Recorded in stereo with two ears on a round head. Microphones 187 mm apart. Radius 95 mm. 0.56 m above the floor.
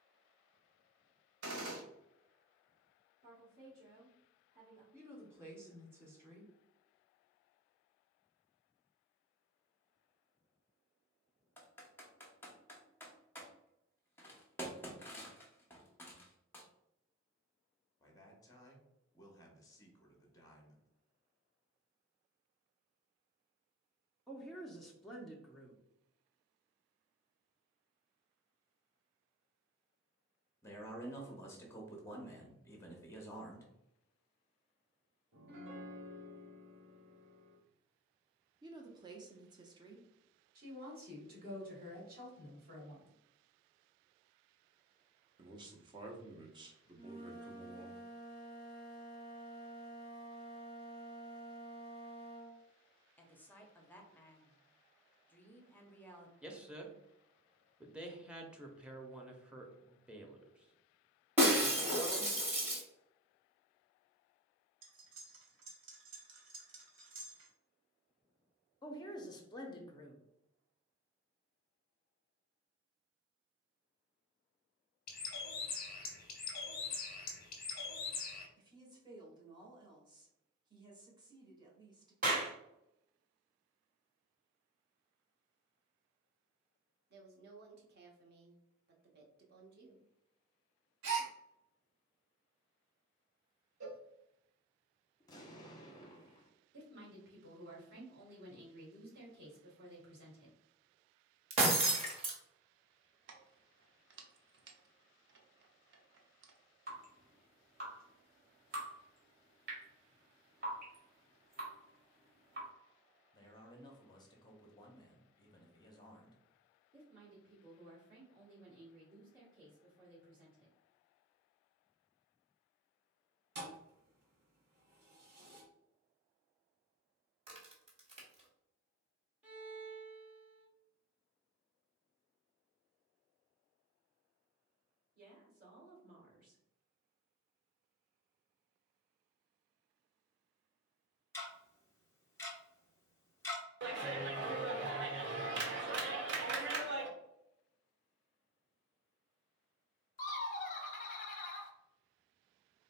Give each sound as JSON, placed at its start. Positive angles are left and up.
{"t": 1.4, "sound": "a gunshot", "side_deg": -80, "distance_m": 1.3}
{"t": 3.2, "sound": "a woman speaking", "side_deg": -50, "distance_m": 1.4}
{"t": 4.9, "sound": "a woman speaking", "side_deg": -15, "distance_m": 1.9}
{"t": 11.6, "sound": "typing on a keyboard", "side_deg": 10, "distance_m": 0.8}
{"t": 18.0, "sound": "a man speaking", "side_deg": 15, "distance_m": 1.0}
{"t": 24.3, "sound": "a woman speaking", "side_deg": 0, "distance_m": 0.6}
{"t": 30.6, "sound": "a man speaking", "side_deg": 15, "distance_m": 1.0}
{"t": 35.3, "sound": "a piano", "side_deg": -85, "distance_m": 1.1}
{"t": 38.6, "sound": "a woman speaking", "side_deg": -20, "distance_m": 0.6}
{"t": 40.5, "sound": "a woman speaking", "side_deg": -50, "distance_m": 2.0}
{"t": 45.4, "sound": "a man speaking", "side_deg": -25, "distance_m": 0.7}
{"t": 46.9, "sound": "a flute", "side_deg": -25, "distance_m": 0.8}
{"t": 53.2, "sound": "a woman speaking", "side_deg": 10, "distance_m": 0.7}
{"t": 56.4, "sound": "a man speaking", "side_deg": -5, "distance_m": 0.7}
{"t": 61.4, "sound": "breaking glass", "side_deg": -10, "distance_m": 1.3}
{"t": 64.8, "sound": "cutlery clinking", "side_deg": -65, "distance_m": 1.2}
{"t": 68.8, "sound": "a woman speaking", "side_deg": 20, "distance_m": 0.6}
{"t": 75.1, "sound": "a bird", "side_deg": 45, "distance_m": 1.1}
{"t": 78.6, "sound": "a woman speaking", "side_deg": -20, "distance_m": 1.5}
{"t": 82.2, "sound": "a clap", "side_deg": -45, "distance_m": 1.5}
{"t": 87.1, "sound": "a woman speaking", "side_deg": -55, "distance_m": 1.2}
{"t": 91.0, "sound": "a gasp", "side_deg": -70, "distance_m": 1.2}
{"t": 93.8, "sound": "a cowbell", "side_deg": -75, "distance_m": 0.8}
{"t": 95.2, "sound": "an explosion", "side_deg": 20, "distance_m": 0.9}
{"t": 96.7, "sound": "a woman speaking", "side_deg": -55, "distance_m": 1.9}
{"t": 101.5, "sound": "breaking glass", "side_deg": -30, "distance_m": 1.1}
{"t": 103.3, "sound": "keys jangling", "side_deg": -65, "distance_m": 0.7}
{"t": 106.9, "sound": "dripping", "side_deg": -50, "distance_m": 1.7}
{"t": 113.3, "sound": "a man speaking", "side_deg": 20, "distance_m": 0.8}
{"t": 116.9, "sound": "a woman speaking", "side_deg": -45, "distance_m": 1.7}
{"t": 123.5, "sound": "a thud", "side_deg": -55, "distance_m": 2.0}
{"t": 127.5, "sound": "a crack", "side_deg": -25, "distance_m": 1.5}
{"t": 129.4, "sound": "a violin", "side_deg": -10, "distance_m": 1.0}
{"t": 135.2, "sound": "a woman speaking", "side_deg": -45, "distance_m": 2.0}
{"t": 141.3, "sound": "ticking", "side_deg": 15, "distance_m": 0.8}
{"t": 143.8, "sound": "a clap", "side_deg": -55, "distance_m": 1.1}
{"t": 150.2, "sound": "laughter", "side_deg": 40, "distance_m": 0.9}